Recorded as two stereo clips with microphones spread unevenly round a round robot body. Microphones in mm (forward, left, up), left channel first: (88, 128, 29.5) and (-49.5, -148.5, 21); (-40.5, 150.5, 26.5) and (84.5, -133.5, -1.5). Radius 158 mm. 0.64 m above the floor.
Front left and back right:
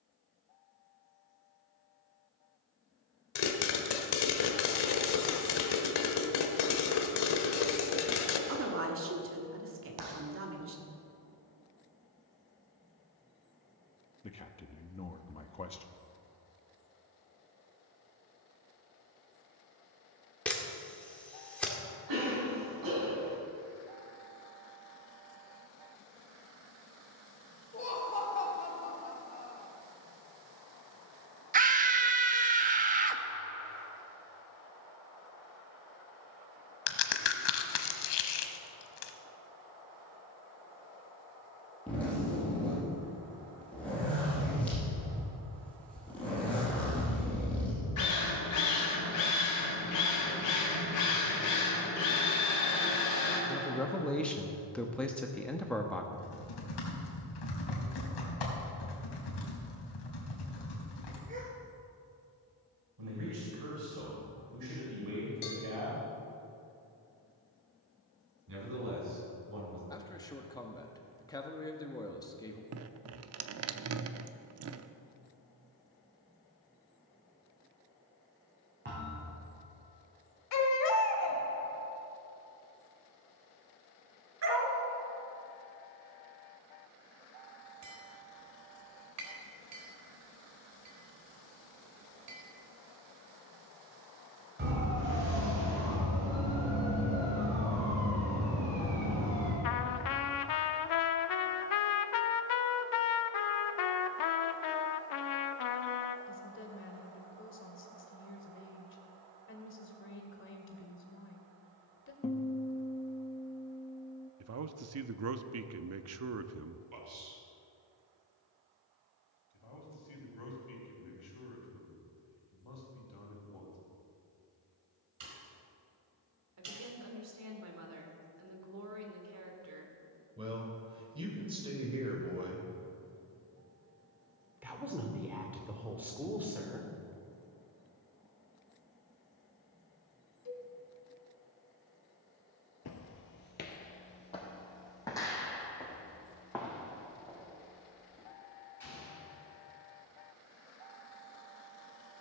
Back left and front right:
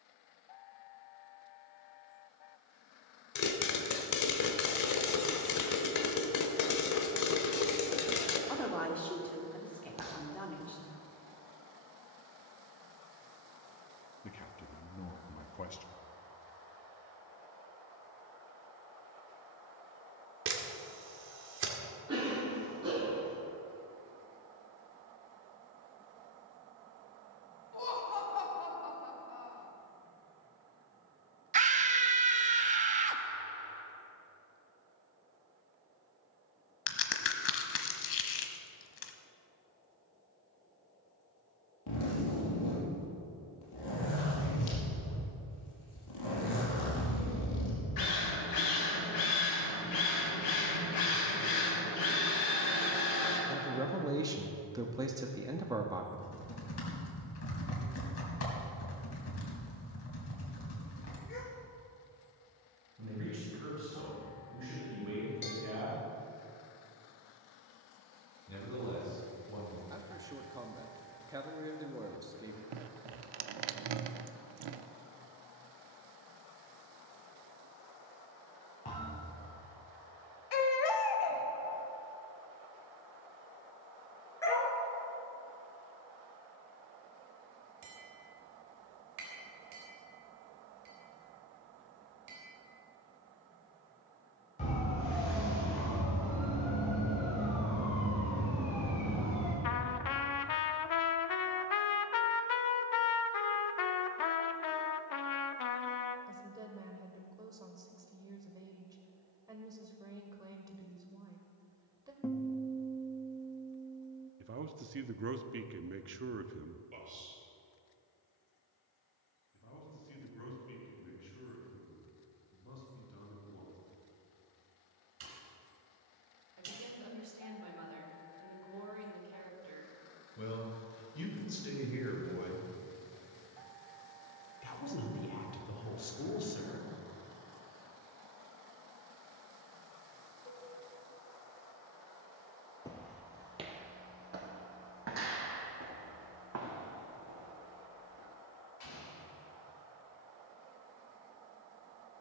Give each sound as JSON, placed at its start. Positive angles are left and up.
{"t": 3.4, "sound": "a pop", "azimuth_deg": 80, "distance_m": 1.3}
{"t": 8.5, "sound": "a woman speaking", "azimuth_deg": -160, "distance_m": 1.7}
{"t": 10.0, "sound": "writing", "azimuth_deg": -140, "distance_m": 3.0}
{"t": 14.2, "sound": "a man speaking", "azimuth_deg": 90, "distance_m": 0.7}
{"t": 20.4, "sound": "a camera shutter", "azimuth_deg": -25, "distance_m": 1.8}
{"t": 22.1, "sound": "a cough", "azimuth_deg": -140, "distance_m": 5.5}
{"t": 27.7, "sound": "laughter", "azimuth_deg": 130, "distance_m": 2.5}
{"t": 31.5, "sound": "a scream", "azimuth_deg": -90, "distance_m": 0.9}
{"t": 36.9, "sound": "a crack", "azimuth_deg": 65, "distance_m": 1.0}
{"t": 41.9, "sound": "a zipper", "azimuth_deg": 150, "distance_m": 4.5}
{"t": 48.0, "sound": "a drill", "azimuth_deg": 95, "distance_m": 3.5}
{"t": 53.5, "sound": "a man speaking", "azimuth_deg": -20, "distance_m": 1.0}
{"t": 56.1, "sound": "typing on a keyboard", "azimuth_deg": 70, "distance_m": 3.0}
{"t": 61.3, "sound": "a gasp", "azimuth_deg": 175, "distance_m": 2.0}
{"t": 63.0, "sound": "a man speaking", "azimuth_deg": -115, "distance_m": 4.0}
{"t": 65.4, "sound": "a cowbell", "azimuth_deg": 60, "distance_m": 2.5}
{"t": 68.5, "sound": "a man speaking", "azimuth_deg": -170, "distance_m": 5.5}
{"t": 69.9, "sound": "a man speaking", "azimuth_deg": -5, "distance_m": 1.3}
{"t": 72.7, "sound": "dripping", "azimuth_deg": -75, "distance_m": 0.6}
{"t": 78.8, "sound": "a thud", "azimuth_deg": 180, "distance_m": 6.0}
{"t": 80.5, "sound": "a baby crying", "azimuth_deg": 105, "distance_m": 1.6}
{"t": 84.4, "sound": "a dog barking", "azimuth_deg": -165, "distance_m": 2.5}
{"t": 87.8, "sound": "tapping", "azimuth_deg": -85, "distance_m": 3.5}
{"t": 94.6, "sound": "a siren", "azimuth_deg": -175, "distance_m": 3.5}
{"t": 99.6, "sound": "a trumpet", "azimuth_deg": 85, "distance_m": 0.7}
{"t": 106.3, "sound": "a woman speaking", "azimuth_deg": 10, "distance_m": 2.5}
{"t": 112.2, "sound": "a guitar", "azimuth_deg": 35, "distance_m": 0.8}
{"t": 114.4, "sound": "a man speaking", "azimuth_deg": -100, "distance_m": 0.7}
{"t": 116.9, "sound": "a man speaking", "azimuth_deg": -130, "distance_m": 3.0}
{"t": 119.5, "sound": "a man speaking", "azimuth_deg": 70, "distance_m": 3.5}
{"t": 125.2, "sound": "a pop", "azimuth_deg": -90, "distance_m": 4.0}
{"t": 126.6, "sound": "a woman speaking", "azimuth_deg": -85, "distance_m": 2.5}
{"t": 130.4, "sound": "a man speaking", "azimuth_deg": 170, "distance_m": 2.5}
{"t": 134.6, "sound": "a woman speaking", "azimuth_deg": 160, "distance_m": 2.0}
{"t": 140.4, "sound": "a cowbell", "azimuth_deg": 45, "distance_m": 1.7}
{"t": 142.8, "sound": "footsteps", "azimuth_deg": 45, "distance_m": 0.9}
{"t": 148.8, "sound": "an explosion", "azimuth_deg": 145, "distance_m": 4.5}